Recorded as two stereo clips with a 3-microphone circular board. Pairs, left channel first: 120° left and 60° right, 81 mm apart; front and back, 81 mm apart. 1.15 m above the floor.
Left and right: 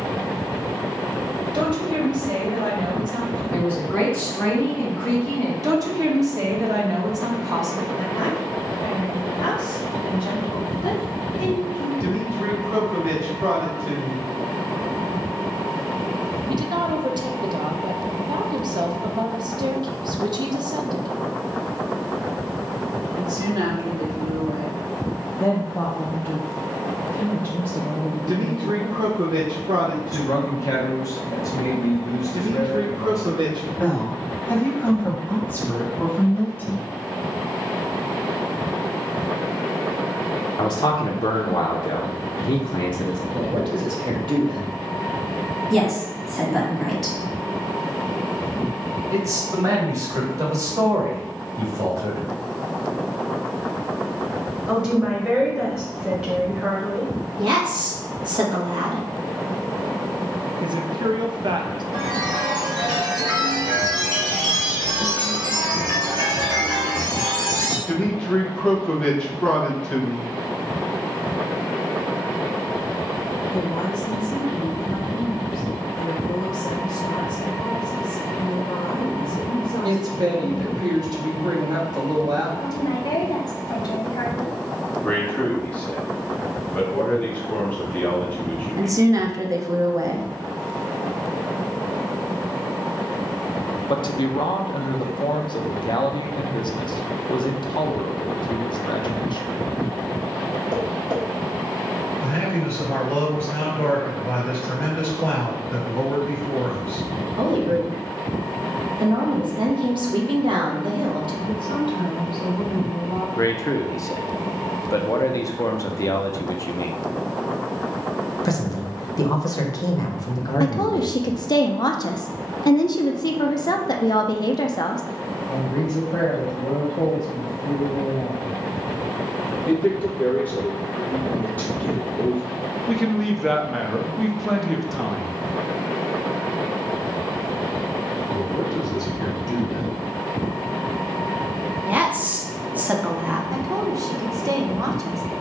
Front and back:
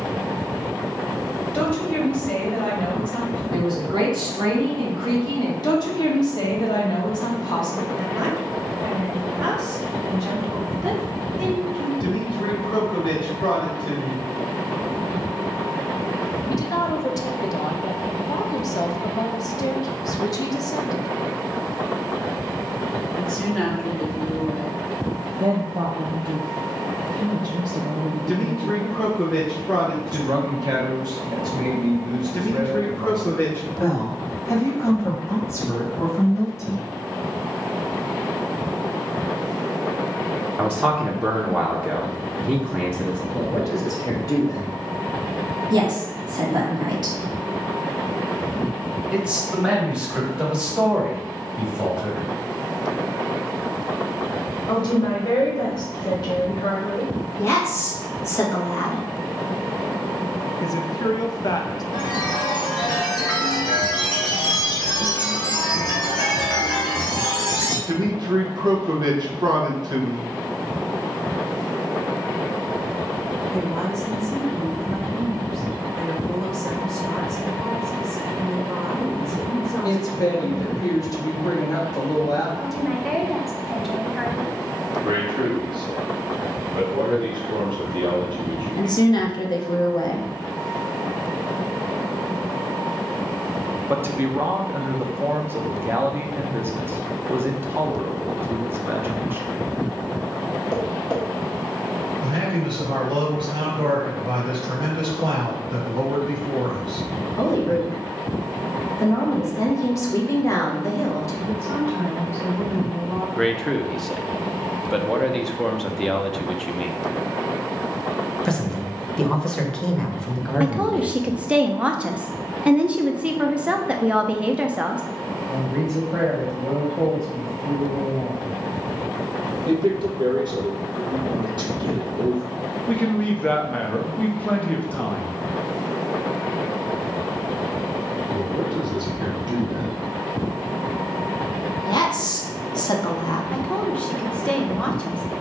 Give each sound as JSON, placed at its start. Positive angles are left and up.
{"t": 1.5, "sound": "a woman speaking", "azimuth_deg": -70, "distance_m": 1.9}
{"t": 3.5, "sound": "a woman speaking", "azimuth_deg": -175, "distance_m": 1.8}
{"t": 5.6, "sound": "a woman speaking", "azimuth_deg": -25, "distance_m": 1.3}
{"t": 8.0, "sound": "a woman speaking", "azimuth_deg": 125, "distance_m": 1.2}
{"t": 12.0, "sound": "a man speaking", "azimuth_deg": -15, "distance_m": 1.8}
{"t": 16.5, "sound": "a woman speaking", "azimuth_deg": -40, "distance_m": 0.7}
{"t": 23.1, "sound": "a woman speaking", "azimuth_deg": -80, "distance_m": 1.3}
{"t": 25.4, "sound": "a woman speaking", "azimuth_deg": 180, "distance_m": 0.7}
{"t": 28.3, "sound": "a man speaking", "azimuth_deg": -85, "distance_m": 0.7}
{"t": 30.0, "sound": "a man speaking", "azimuth_deg": 160, "distance_m": 1.3}
{"t": 32.3, "sound": "a man speaking", "azimuth_deg": -65, "distance_m": 0.7}
{"t": 33.8, "sound": "a woman speaking", "azimuth_deg": 50, "distance_m": 0.8}
{"t": 40.6, "sound": "a man speaking", "azimuth_deg": 105, "distance_m": 0.7}
{"t": 43.3, "sound": "a man speaking", "azimuth_deg": -45, "distance_m": 1.4}
{"t": 45.7, "sound": "a woman speaking", "azimuth_deg": -150, "distance_m": 1.7}
{"t": 49.1, "sound": "a man speaking", "azimuth_deg": -105, "distance_m": 1.4}
{"t": 54.7, "sound": "a woman speaking", "azimuth_deg": 20, "distance_m": 1.0}
{"t": 57.4, "sound": "a woman speaking", "azimuth_deg": -55, "distance_m": 1.4}
{"t": 60.6, "sound": "a man speaking", "azimuth_deg": -40, "distance_m": 0.6}
{"t": 61.9, "sound": "a chime", "azimuth_deg": -30, "distance_m": 1.6}
{"t": 67.9, "sound": "a man speaking", "azimuth_deg": -165, "distance_m": 1.1}
{"t": 73.5, "sound": "a woman speaking", "azimuth_deg": 105, "distance_m": 0.9}
{"t": 79.8, "sound": "a woman speaking", "azimuth_deg": -35, "distance_m": 1.4}
{"t": 82.6, "sound": "a woman speaking", "azimuth_deg": 90, "distance_m": 1.0}
{"t": 85.0, "sound": "a man speaking", "azimuth_deg": -170, "distance_m": 1.4}
{"t": 88.8, "sound": "a woman speaking", "azimuth_deg": -20, "distance_m": 0.7}
{"t": 93.9, "sound": "a man speaking", "azimuth_deg": 120, "distance_m": 0.6}
{"t": 100.7, "sound": "tapping", "azimuth_deg": -80, "distance_m": 1.2}
{"t": 102.2, "sound": "a man speaking", "azimuth_deg": -165, "distance_m": 1.9}
{"t": 107.4, "sound": "a woman speaking", "azimuth_deg": -50, "distance_m": 1.1}
{"t": 111.5, "sound": "a woman speaking", "azimuth_deg": 120, "distance_m": 1.5}
{"t": 113.4, "sound": "a man speaking", "azimuth_deg": 85, "distance_m": 0.5}
{"t": 118.5, "sound": "a man speaking", "azimuth_deg": 80, "distance_m": 0.7}
{"t": 120.6, "sound": "a woman speaking", "azimuth_deg": 110, "distance_m": 0.5}
{"t": 125.5, "sound": "a man speaking", "azimuth_deg": 95, "distance_m": 0.9}
{"t": 129.7, "sound": "a man speaking", "azimuth_deg": -170, "distance_m": 1.1}
{"t": 132.9, "sound": "a man speaking", "azimuth_deg": 30, "distance_m": 0.6}
{"t": 138.3, "sound": "a man speaking", "azimuth_deg": 160, "distance_m": 1.3}
{"t": 141.8, "sound": "a woman speaking", "azimuth_deg": 10, "distance_m": 0.6}
{"t": 143.5, "sound": "a woman speaking", "azimuth_deg": -70, "distance_m": 0.7}